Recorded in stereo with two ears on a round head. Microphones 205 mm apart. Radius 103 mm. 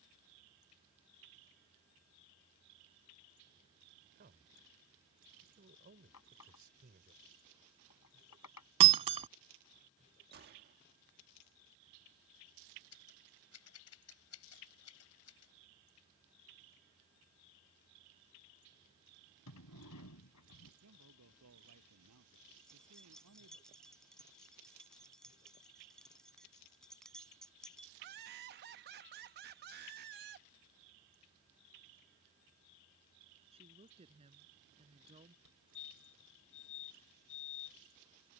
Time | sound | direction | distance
4.2 | a man speaking | 40° right (ahead or behind) | ?
6.1 | a running tap | 80° left | ?
8.8 | breaking glass | 25° right (ahead or behind) | ?
10.3 | a gunshot | 45° right (ahead or behind) | ?
12.9 | scissors | 75° left (ahead or behind) | ?
19.5 | a sliding door | 85° left | ?
20.8 | a man speaking | 80° right | ?
22.6 | keys jangling | 5° left (ahead or behind) | ?
28.0 | laughter | 45° right (ahead or behind) | ?
33.5 | a woman speaking | 25° right (ahead or behind) | ?
35.5 | a fire alarm | 65° left (ahead or behind) | ?